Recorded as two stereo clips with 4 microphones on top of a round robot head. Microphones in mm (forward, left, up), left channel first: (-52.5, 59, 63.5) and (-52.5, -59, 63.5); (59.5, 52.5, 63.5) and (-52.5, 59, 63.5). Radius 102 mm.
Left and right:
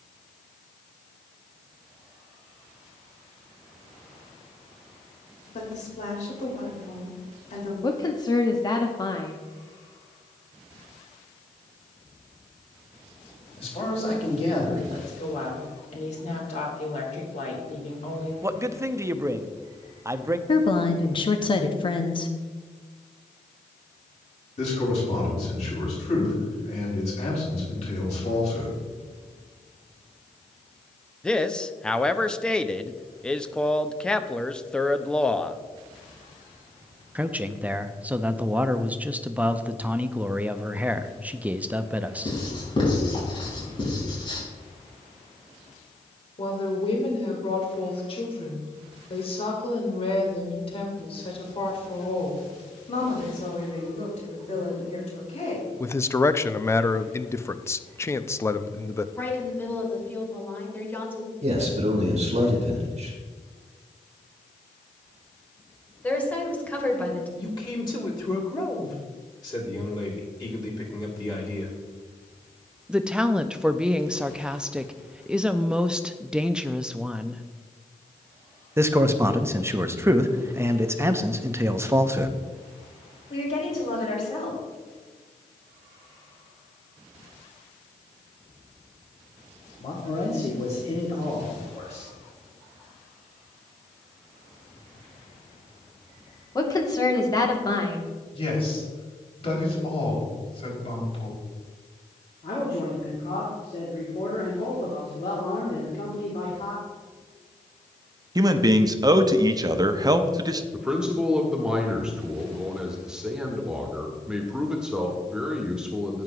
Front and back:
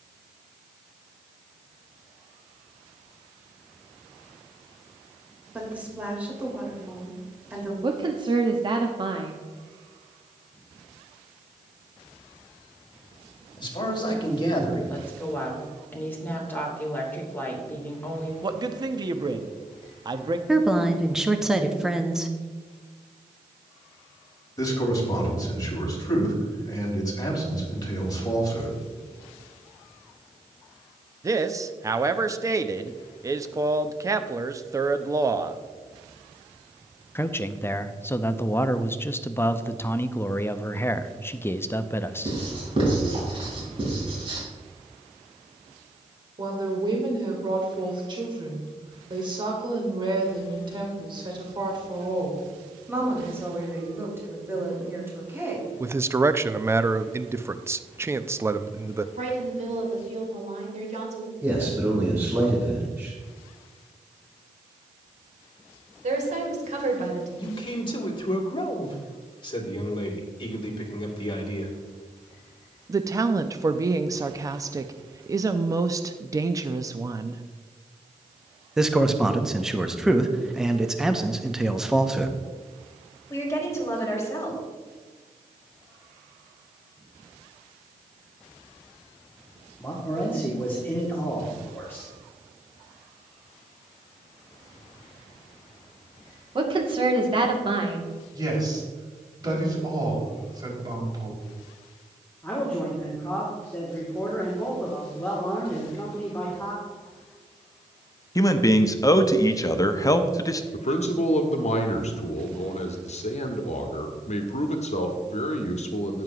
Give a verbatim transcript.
Let me splash at the waterfall. And of what concern is that of mine? As far as I can gather, Let's go out. And he snapped off the electric light, leaving only. What good thing do you bring? I bring. Purblind and short-sighted friends. This correspondence ensures truth, and its absence entails falsehood. This, however stated, is called Kepler's third law. Crouching there, so that the water was just above the tawny glory of her hair, she gazed up at us. While the women have brought forth children, they suckle and rear them in temples set apart for all. Mama has already looked to the villa near Torquay. With his direction a matter of indifference, chance led him into the... Right in the middle of the field line, there yawns a... Yes, but only a slight advantage. Their side was covered by the... You came to it through a grove, said the young lady, eagerly picking up the idea. The talent for being sarcastic is a most dangerous one. This correspondence ensures truth, and its absence entails falsehood. We are getting to love it ourselves. Montmorency was in it all, of course. What concern is that of mine? Yes, that is all, said Bumpo. I will join the macabre, said reporter, and both of us well armed and accompanied by hot. Human beings owe to each other help to dis- The principle of the miner's tool, known as the sand auger, may prove itself very useful in this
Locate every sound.
5.5 s a woman speaking: 100° left, 3.5 m
7.8 s a woman speaking: 140° left, 0.9 m
13.6 s a man speaking: 45° left, 2.5 m
14.9 s a woman speaking: 70° left, 3 m
18.4 s a man speaking: 145° right, 0.8 m
20.5 s a woman speaking: 95° left, 0.9 m
24.6 s a man speaking: 55° left, 4 m
31.2 s a man speaking: 165° left, 0.7 m
37.1 s a man speaking: 30° right, 0.6 m
42.2 s writing: 135° left, 4 m
46.4 s a woman speaking: 130° left, 2 m
52.9 s a woman speaking: 110° left, 4 m
55.8 s a man speaking: 135° left, 0.6 m
59.2 s a woman speaking: 165° left, 3 m
61.4 s a man speaking: 110° right, 2.5 m
66.0 s a woman speaking: 170° left, 2.5 m
67.4 s a man speaking: 35° left, 2.5 m
72.9 s a woman speaking: 165° right, 0.5 m
78.8 s a man speaking: 105° right, 0.8 m
83.3 s a woman speaking: 60° left, 4.5 m
89.8 s a man speaking: 65° left, 2 m
96.5 s a woman speaking: 145° left, 2 m
98.3 s a man speaking: 125° left, 5 m
102.4 s a man speaking: 70° left, 2.5 m
108.3 s a man speaking: 50° right, 0.7 m
110.7 s a man speaking: 5° right, 1.2 m